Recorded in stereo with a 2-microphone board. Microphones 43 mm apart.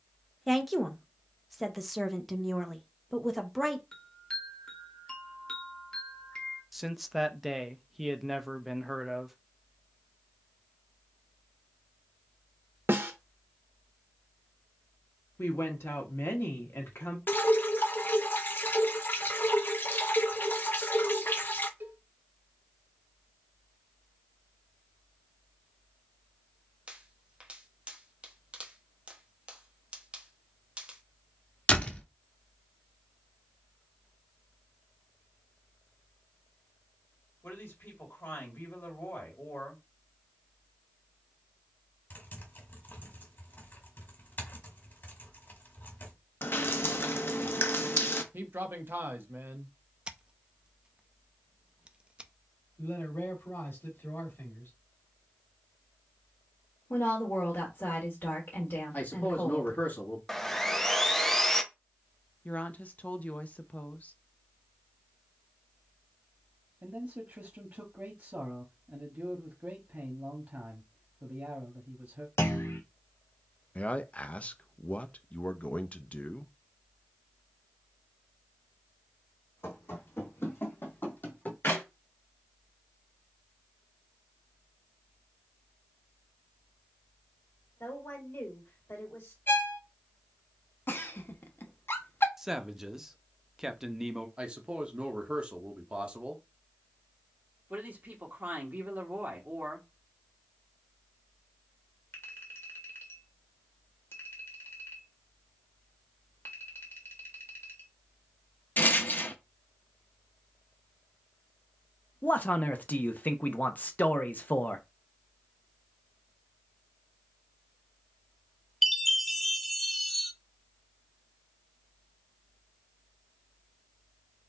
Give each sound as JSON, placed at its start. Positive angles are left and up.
{"t": 0.5, "sound": "a woman speaking", "side_deg": 0, "distance_m": 0.8}
{"t": 3.9, "sound": "a chime", "side_deg": 15, "distance_m": 0.9}
{"t": 6.7, "sound": "a man speaking", "side_deg": 0, "distance_m": 0.5}
{"t": 12.9, "sound": "a snare drum", "side_deg": -65, "distance_m": 1.2}
{"t": 15.4, "sound": "a woman speaking", "side_deg": 75, "distance_m": 1.3}
{"t": 17.3, "sound": "dripping", "side_deg": 50, "distance_m": 0.7}
{"t": 21.8, "sound": "a cowbell", "side_deg": -55, "distance_m": 1.5}
{"t": 26.9, "sound": "a pop", "side_deg": -30, "distance_m": 1.1}
{"t": 31.7, "sound": "a door slam", "side_deg": 35, "distance_m": 0.8}
{"t": 37.4, "sound": "a woman speaking", "side_deg": 60, "distance_m": 2.5}
{"t": 42.1, "sound": "typing on a keyboard", "side_deg": 50, "distance_m": 2.0}
{"t": 46.4, "sound": "dripping", "side_deg": 60, "distance_m": 0.7}
{"t": 48.3, "sound": "a man speaking", "side_deg": -55, "distance_m": 1.1}
{"t": 50.1, "sound": "scissors", "side_deg": -20, "distance_m": 0.5}
{"t": 52.8, "sound": "a man speaking", "side_deg": 65, "distance_m": 2.0}
{"t": 56.9, "sound": "a woman speaking", "side_deg": 50, "distance_m": 1.7}
{"t": 58.9, "sound": "a man speaking", "side_deg": 45, "distance_m": 2.0}
{"t": 60.3, "sound": "sawing", "side_deg": 10, "distance_m": 0.7}
{"t": 62.5, "sound": "a woman speaking", "side_deg": 35, "distance_m": 0.7}
{"t": 66.8, "sound": "a man speaking", "side_deg": -40, "distance_m": 1.1}
{"t": 72.4, "sound": "a clunk", "side_deg": 75, "distance_m": 1.0}
{"t": 73.8, "sound": "a man speaking", "side_deg": 35, "distance_m": 0.5}
{"t": 79.6, "sound": "running footsteps", "side_deg": 65, "distance_m": 2.0}
{"t": 81.6, "sound": "a clap", "side_deg": 65, "distance_m": 1.5}
{"t": 87.8, "sound": "a woman speaking", "side_deg": 65, "distance_m": 2.0}
{"t": 89.5, "sound": "a violin", "side_deg": 55, "distance_m": 1.9}
{"t": 90.9, "sound": "a giggle", "side_deg": 60, "distance_m": 0.7}
{"t": 92.4, "sound": "a man speaking", "side_deg": -10, "distance_m": 0.7}
{"t": 94.4, "sound": "a man speaking", "side_deg": -25, "distance_m": 1.1}
{"t": 97.7, "sound": "a woman speaking", "side_deg": -45, "distance_m": 1.6}
{"t": 102.1, "sound": "a clink", "side_deg": 60, "distance_m": 1.4}
{"t": 108.8, "sound": "a rattle", "side_deg": 45, "distance_m": 0.6}
{"t": 112.2, "sound": "a man speaking", "side_deg": 40, "distance_m": 0.7}
{"t": 118.8, "sound": "a chime", "side_deg": 0, "distance_m": 0.5}